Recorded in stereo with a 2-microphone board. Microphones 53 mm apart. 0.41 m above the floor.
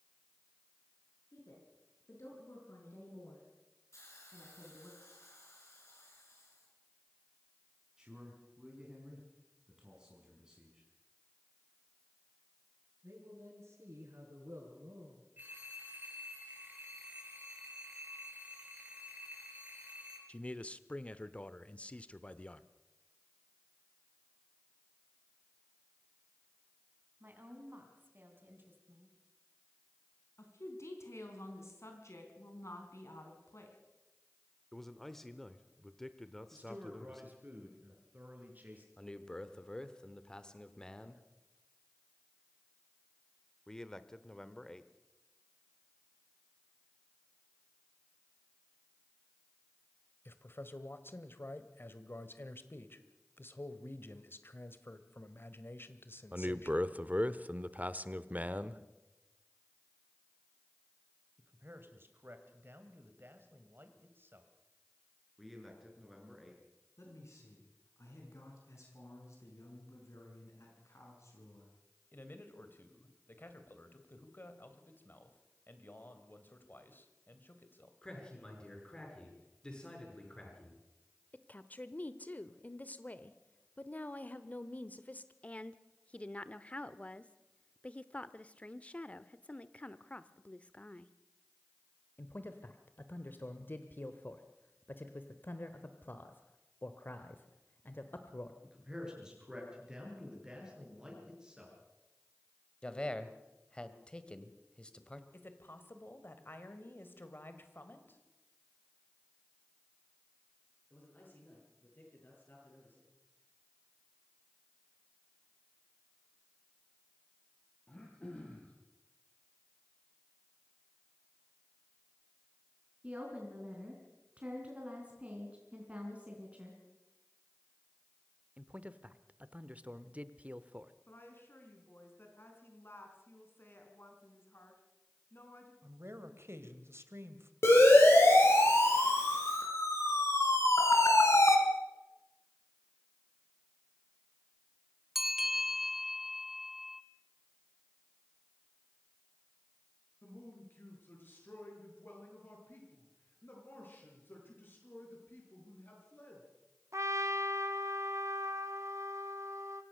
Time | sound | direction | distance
1.3 | a woman speaking | 75° left (ahead or behind) | 8 m
3.9 | a hiss | 70° left (ahead or behind) | 7 m
8.0 | a man speaking | 15° right (ahead or behind) | 4.5 m
13.0 | a man speaking | 70° right (ahead or behind) | 8 m
15.4 | a phone ringing | 40° right (ahead or behind) | 6.5 m
20.3 | a man speaking | 25° left (ahead or behind) | 0.8 m
27.2 | a woman speaking | 45° right (ahead or behind) | 4 m
30.4 | a woman speaking | 70° left (ahead or behind) | 4.5 m
34.7 | a man speaking | 10° left (ahead or behind) | 1.0 m
36.5 | a man speaking | 35° right (ahead or behind) | 5 m
39.0 | a man speaking | 15° left (ahead or behind) | 1.2 m
43.7 | a man speaking | 10° left (ahead or behind) | 1.1 m
50.2 | a man speaking | 50° left (ahead or behind) | 1.5 m
56.3 | a man speaking | 30° right (ahead or behind) | 0.9 m
61.4 | a man speaking | 50° right (ahead or behind) | 2.0 m
65.4 | a man speaking | centre (ahead or behind) | 5.5 m
67.0 | a man speaking | 75° left (ahead or behind) | 6 m
72.1 | a man speaking | 45° left (ahead or behind) | 2.5 m
78.0 | a man speaking | 20° left (ahead or behind) | 7.5 m
81.3 | a woman speaking | 35° left (ahead or behind) | 1.0 m
85.4 | a woman speaking | 30° left (ahead or behind) | 0.8 m
92.2 | a man speaking | 45° left (ahead or behind) | 1.3 m
98.6 | a man speaking | 15° right (ahead or behind) | 8 m
102.8 | a man speaking | 20° left (ahead or behind) | 1.7 m
105.3 | a woman speaking | 45° left (ahead or behind) | 2.5 m
110.9 | a man speaking | 45° left (ahead or behind) | 9 m
117.9 | throat clearing | 25° left (ahead or behind) | 4.5 m
123.0 | a woman speaking | 25° right (ahead or behind) | 4 m
128.6 | a man speaking | 25° right (ahead or behind) | 0.9 m
131.1 | a woman speaking | 50° left (ahead or behind) | 4 m
135.8 | a man speaking | 55° right (ahead or behind) | 1.8 m
137.6 | a siren | 65° left (ahead or behind) | 8.5 m
145.2 | a bell | 5° right (ahead or behind) | 0.9 m
150.2 | a man speaking | 45° left (ahead or behind) | 7 m
156.9 | a trumpet | 85° right | 1.2 m